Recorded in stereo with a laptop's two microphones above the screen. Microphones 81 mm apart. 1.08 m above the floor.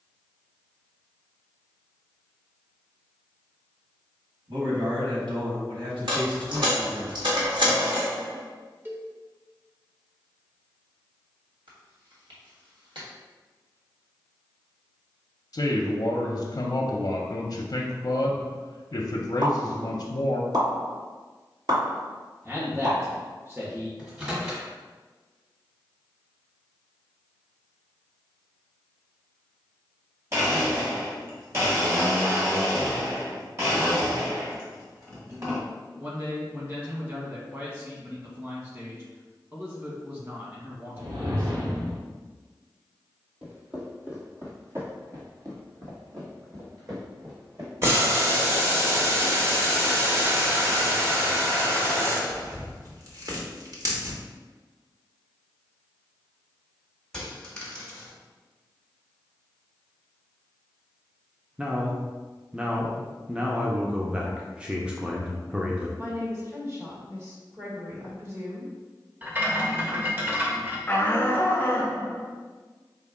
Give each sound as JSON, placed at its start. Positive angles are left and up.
{"t": 4.5, "sound": "a man speaking", "side_deg": -80, "distance_m": 1.8}
{"t": 6.1, "sound": "a dropped coin", "side_deg": -75, "distance_m": 1.5}
{"t": 8.8, "sound": "a cowbell", "side_deg": -25, "distance_m": 0.8}
{"t": 11.7, "sound": "chewing", "side_deg": -85, "distance_m": 1.3}
{"t": 15.5, "sound": "a man speaking", "side_deg": 55, "distance_m": 0.5}
{"t": 19.4, "sound": "a pop", "side_deg": -55, "distance_m": 1.7}
{"t": 22.4, "sound": "a man speaking", "side_deg": -25, "distance_m": 0.7}
{"t": 24.0, "sound": "a microwave", "side_deg": -15, "distance_m": 1.2}
{"t": 30.3, "sound": "a blender", "side_deg": -40, "distance_m": 1.6}
{"t": 36.0, "sound": "a man speaking", "side_deg": -30, "distance_m": 1.6}
{"t": 41.0, "sound": "a whoosh", "side_deg": -55, "distance_m": 1.3}
{"t": 43.4, "sound": "footsteps", "side_deg": -10, "distance_m": 1.2}
{"t": 47.8, "sound": "boiling", "side_deg": -35, "distance_m": 0.9}
{"t": 52.3, "sound": "tearing paper", "side_deg": -50, "distance_m": 0.9}
{"t": 57.1, "sound": "a dropped coin", "side_deg": 10, "distance_m": 0.9}
{"t": 61.6, "sound": "a man speaking", "side_deg": -10, "distance_m": 0.6}
{"t": 66.0, "sound": "a woman speaking", "side_deg": -35, "distance_m": 1.1}
{"t": 69.2, "sound": "a rattle", "side_deg": -20, "distance_m": 0.8}
{"t": 70.9, "sound": "a shout", "side_deg": 25, "distance_m": 0.8}